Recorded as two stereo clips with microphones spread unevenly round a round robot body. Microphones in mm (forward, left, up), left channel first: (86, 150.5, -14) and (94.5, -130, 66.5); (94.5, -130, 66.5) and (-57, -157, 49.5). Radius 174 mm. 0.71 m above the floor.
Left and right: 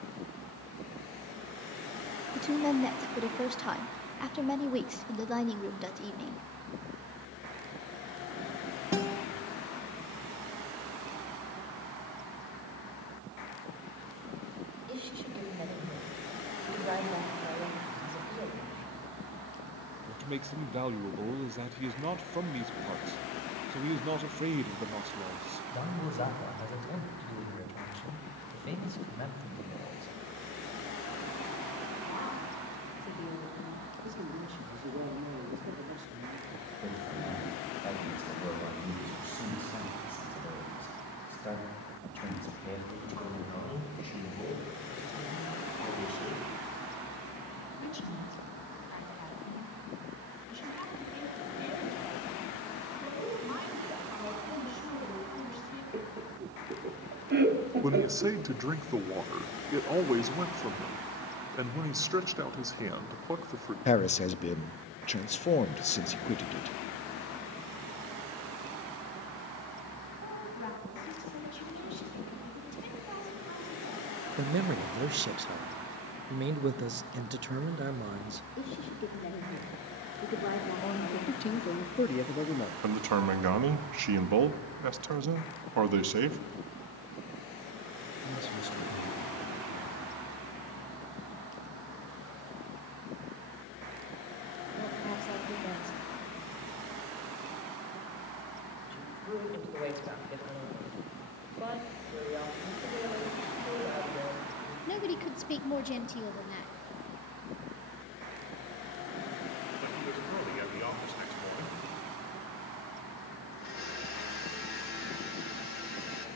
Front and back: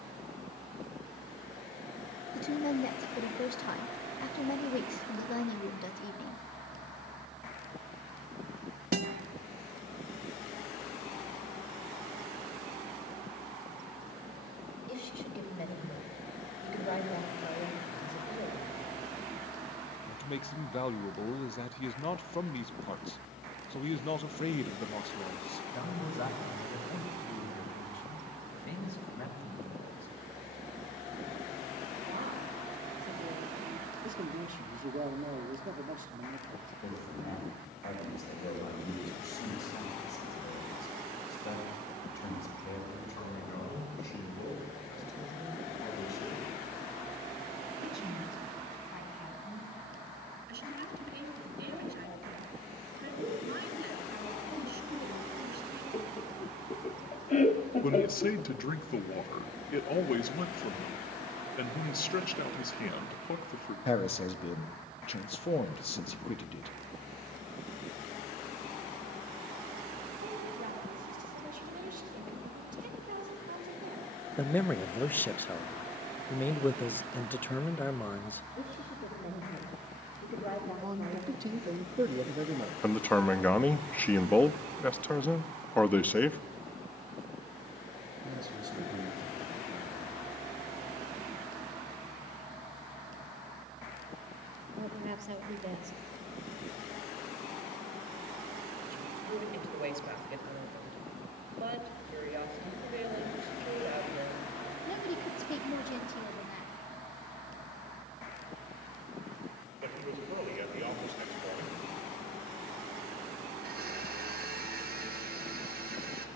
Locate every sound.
2.4 s a woman speaking: 10° left, 1.1 m
8.9 s a guitar: 175° right, 1.2 m
14.9 s a woman speaking: 15° right, 4 m
20.1 s a man speaking: 10° right, 0.7 m
25.7 s a man speaking: 25° left, 4 m
32.0 s a woman speaking: 150° left, 2.5 m
34.0 s a man speaking: 150° right, 1.1 m
36.8 s a man speaking: 10° left, 4.5 m
42.9 s a man speaking: 20° left, 7.5 m
47.8 s a woman speaking: 55° left, 6.5 m
50.5 s a woman speaking: straight behind, 5.5 m
55.9 s laughter: 30° right, 1.6 m
57.8 s a man speaking: straight ahead, 1.2 m
63.9 s a man speaking: 55° left, 0.7 m
70.2 s a woman speaking: 145° left, 4.5 m
74.4 s a man speaking: 65° right, 0.5 m
78.6 s a woman speaking: 60° left, 2 m
80.8 s a man speaking: 135° left, 0.7 m
82.8 s a man speaking: 75° right, 0.8 m
88.2 s a man speaking: 90° left, 6 m
94.8 s a woman speaking: 155° left, 1.1 m
98.9 s a woman speaking: 175° right, 3 m
104.9 s a woman speaking: 45° left, 1.3 m
109.8 s a man speaking: 145° left, 3 m
113.5 s a blender: 155° left, 4.5 m